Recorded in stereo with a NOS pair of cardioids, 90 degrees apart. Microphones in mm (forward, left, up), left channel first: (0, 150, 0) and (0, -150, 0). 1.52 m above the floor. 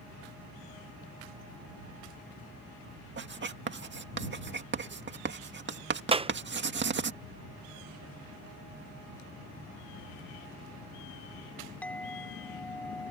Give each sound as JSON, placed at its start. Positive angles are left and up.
{"t": 3.2, "sound": "writing", "azimuth_deg": -35}
{"t": 6.1, "sound": "a clap", "azimuth_deg": -20}
{"t": 11.8, "sound": "a clink", "azimuth_deg": 5}